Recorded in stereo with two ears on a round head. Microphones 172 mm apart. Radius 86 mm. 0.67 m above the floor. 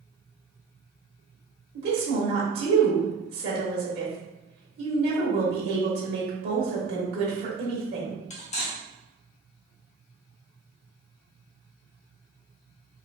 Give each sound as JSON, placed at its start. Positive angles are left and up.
{"t": 1.8, "sound": "a woman speaking", "side_deg": -60, "distance_m": 1.2}
{"t": 8.3, "sound": "cutlery clinking", "side_deg": 35, "distance_m": 0.9}